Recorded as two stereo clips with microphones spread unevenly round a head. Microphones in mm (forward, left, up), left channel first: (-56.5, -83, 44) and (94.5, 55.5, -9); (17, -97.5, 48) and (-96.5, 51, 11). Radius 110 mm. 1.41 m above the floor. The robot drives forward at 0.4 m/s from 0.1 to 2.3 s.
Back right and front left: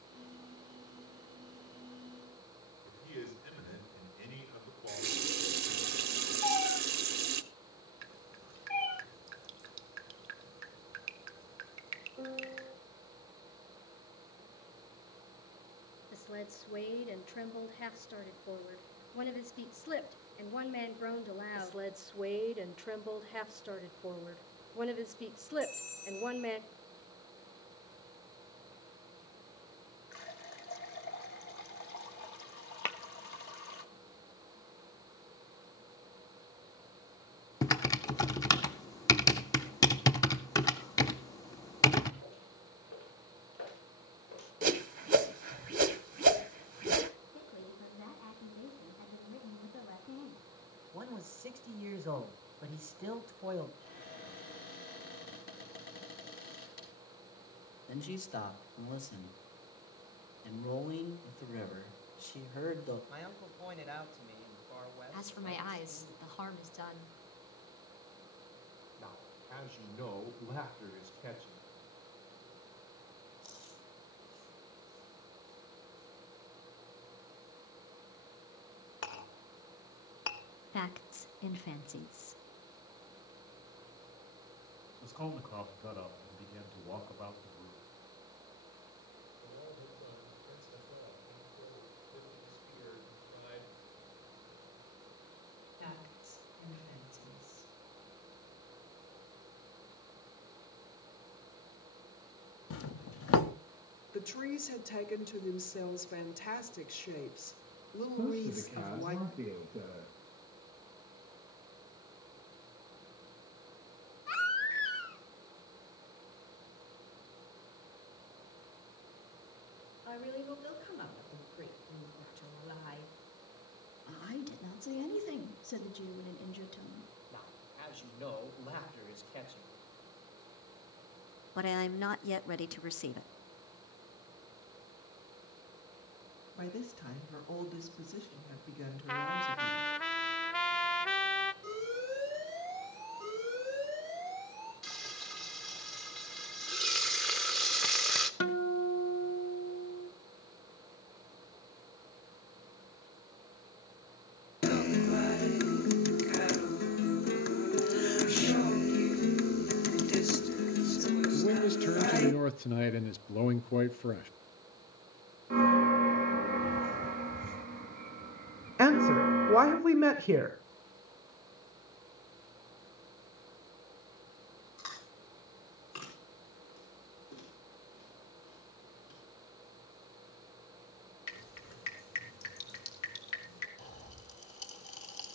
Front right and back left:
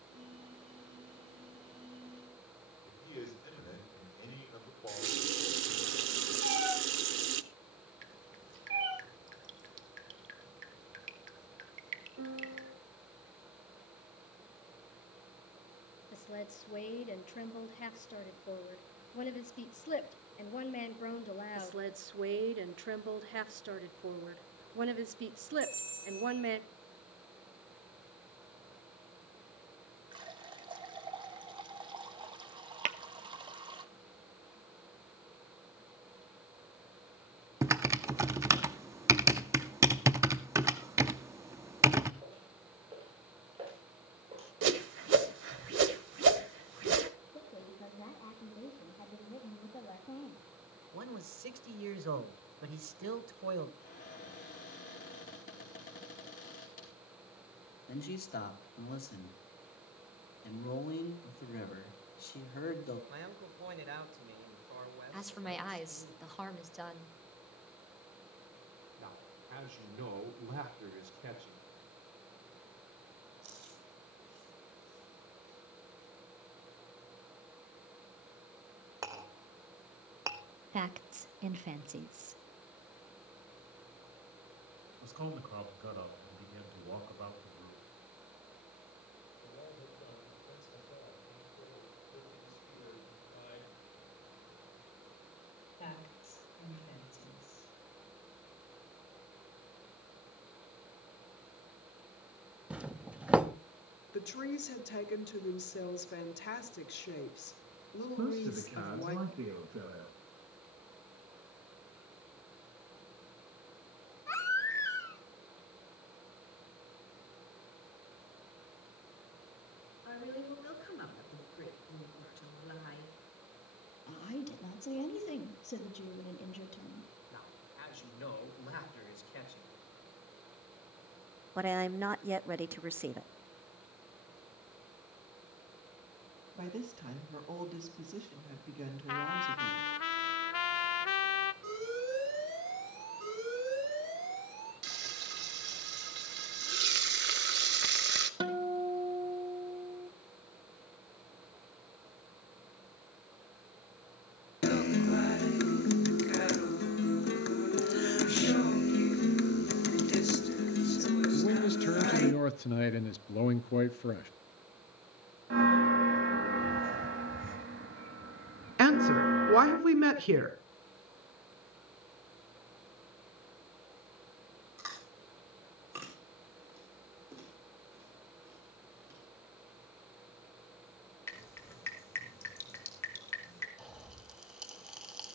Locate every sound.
2.9 s a man speaking: 125° right, 5 m
4.9 s a running tap: 95° left, 0.5 m
6.4 s a cat meowing: 145° left, 4 m
8.0 s dripping: 70° left, 0.8 m
12.2 s a piano: 130° left, 0.7 m
16.1 s a woman speaking: 100° right, 1.0 m
21.6 s a woman speaking: 125° left, 0.6 m
25.6 s a bell: 135° left, 10 m
30.1 s a running tap: 165° right, 1.1 m
32.9 s tapping: 170° left, 0.6 m
37.6 s typing on a keyboard: 150° right, 0.5 m
42.2 s footsteps: 165° right, 4.5 m; by 44.5 s 175° right, 6 m
44.6 s a whoosh: 95° left, 0.7 m
47.3 s a woman speaking: 120° right, 2 m
50.9 s a man speaking: 120° left, 1.2 m
53.8 s a cupboard door: 95° right, 4 m
57.9 s a man speaking: 90° right, 1.7 m
63.1 s a man speaking: 130° left, 1.7 m
65.1 s a woman speaking: 145° right, 1.3 m
69.0 s a man speaking: 140° left, 1.4 m
73.4 s chewing: 155° left, 6 m
79.0 s a clink: 155° right, 1.1 m
80.7 s a woman speaking: straight behind, 0.7 m
85.0 s a man speaking: 135° left, 2.5 m
89.4 s a man speaking: 105° right, 6.5 m
95.8 s a woman speaking: 110° right, 7 m
102.7 s a doorbell: 160° right, 0.6 m
104.1 s a woman speaking: 85° right, 1.5 m
108.2 s a man speaking: 115° left, 2.0 m
114.3 s a baby crying: 130° right, 1.8 m
120.0 s a woman speaking: 85° right, 3.5 m
124.1 s a woman speaking: 105° right, 1.8 m
127.3 s a man speaking: 75° right, 2.5 m
131.6 s a woman speaking: 160° right, 0.5 m
136.6 s a woman speaking: 175° left, 2 m
139.1 s a trumpet: 45° right, 0.6 m
141.6 s an alarm: 120° left, 9 m
144.8 s frying: 150° left, 0.6 m
148.4 s a guitar: 170° right, 1.1 m
154.6 s a guitar: 90° right, 0.7 m
161.3 s a man speaking: 90° right, 0.5 m
165.5 s a bell: 95° left, 1.0 m
168.8 s a woman speaking: 120° left, 0.7 m
174.8 s chewing: 155° right, 5 m
181.3 s dripping: 130° right, 2.5 m
183.8 s a pop: 135° right, 1.5 m